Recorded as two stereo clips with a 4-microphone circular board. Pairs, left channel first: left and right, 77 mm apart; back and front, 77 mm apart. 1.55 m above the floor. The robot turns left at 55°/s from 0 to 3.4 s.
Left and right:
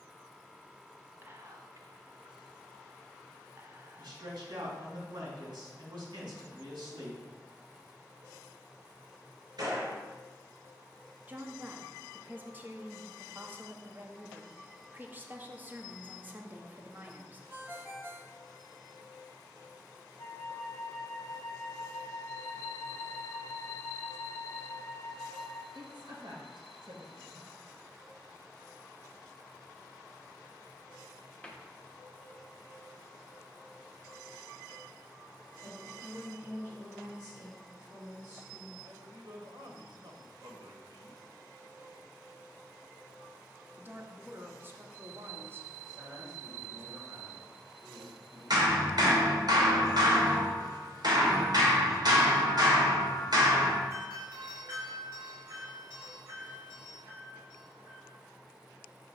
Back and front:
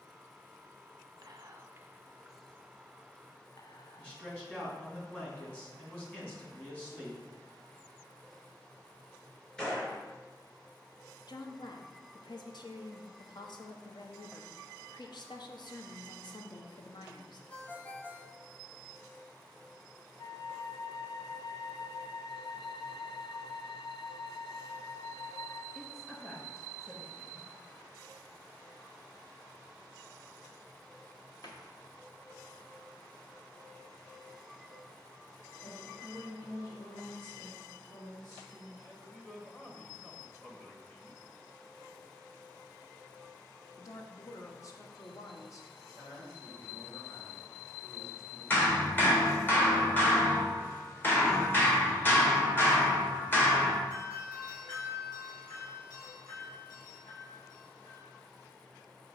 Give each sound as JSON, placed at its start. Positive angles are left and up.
{"t": 1.2, "sound": "whispering", "azimuth_deg": -30, "distance_m": 0.8}
{"t": 4.0, "sound": "a man speaking", "azimuth_deg": -110, "distance_m": 2.5}
{"t": 9.6, "sound": "a gunshot", "azimuth_deg": -105, "distance_m": 3.0}
{"t": 11.3, "sound": "a woman speaking", "azimuth_deg": -155, "distance_m": 0.9}
{"t": 17.5, "sound": "a ringtone", "azimuth_deg": -125, "distance_m": 0.7}
{"t": 20.2, "sound": "a flute", "azimuth_deg": 135, "distance_m": 0.8}
{"t": 25.8, "sound": "a woman speaking", "azimuth_deg": -100, "distance_m": 2.5}
{"t": 31.4, "sound": "a cupboard door", "azimuth_deg": 160, "distance_m": 0.9}
{"t": 35.6, "sound": "a woman speaking", "azimuth_deg": -145, "distance_m": 3.0}
{"t": 38.8, "sound": "a man speaking", "azimuth_deg": -110, "distance_m": 1.4}
{"t": 43.8, "sound": "a woman speaking", "azimuth_deg": -145, "distance_m": 0.8}
{"t": 45.8, "sound": "a man speaking", "azimuth_deg": -130, "distance_m": 2.5}
{"t": 48.5, "sound": "hammering", "azimuth_deg": -115, "distance_m": 1.5}
{"t": 53.9, "sound": "a doorbell", "azimuth_deg": -145, "distance_m": 3.0}